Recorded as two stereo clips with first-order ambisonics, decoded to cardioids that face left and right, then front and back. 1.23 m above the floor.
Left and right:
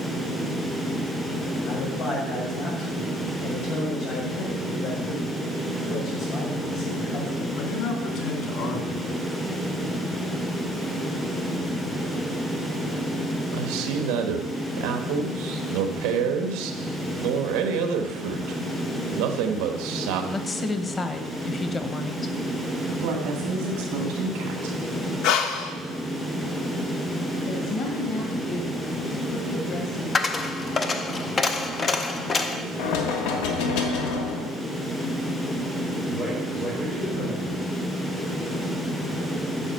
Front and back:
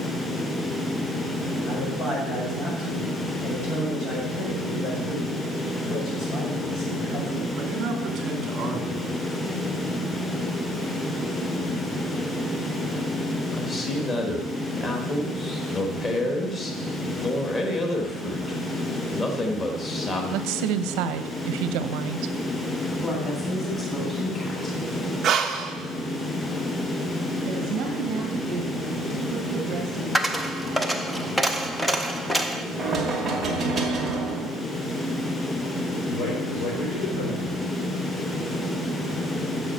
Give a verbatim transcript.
apply that now and totally gigantic, which is why it's coming. I cannot pretend to argue. I see neither apples, nor pears, nor any other fruit. Nothing but sap. Let's sit inside, if you don't mind. Or vessel is exposed to the cat. There's nothing more to do with the rest of it. Wait, wait, wait, wait.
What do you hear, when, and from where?
1.7 s a man speaking: 50° left, 5 m
7.6 s a man speaking: 125° left, 2.5 m
13.5 s a man speaking: 65° right, 1.5 m
20.3 s a woman speaking: 160° left, 0.8 m
22.9 s a woman speaking: 70° right, 2.5 m
25.2 s breathing: 120° left, 0.9 m
27.4 s a woman speaking: 130° left, 1.5 m
30.1 s a dropped coin: 85° left, 0.6 m
32.8 s knocking: 100° left, 1.4 m
36.1 s a man speaking: 20° left, 4 m